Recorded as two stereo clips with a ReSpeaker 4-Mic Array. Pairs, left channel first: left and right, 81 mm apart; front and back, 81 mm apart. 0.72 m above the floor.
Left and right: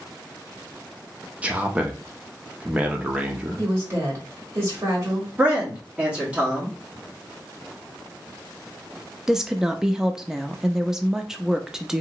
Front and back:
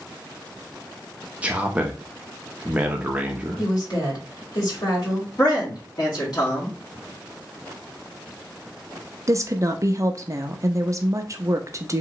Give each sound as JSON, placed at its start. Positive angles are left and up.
{"t": 1.4, "sound": "a man speaking", "azimuth_deg": -135, "distance_m": 0.7}
{"t": 3.6, "sound": "a woman speaking", "azimuth_deg": -35, "distance_m": 1.6}
{"t": 5.4, "sound": "a man speaking", "azimuth_deg": -15, "distance_m": 1.6}
{"t": 9.3, "sound": "a woman speaking", "azimuth_deg": -170, "distance_m": 0.5}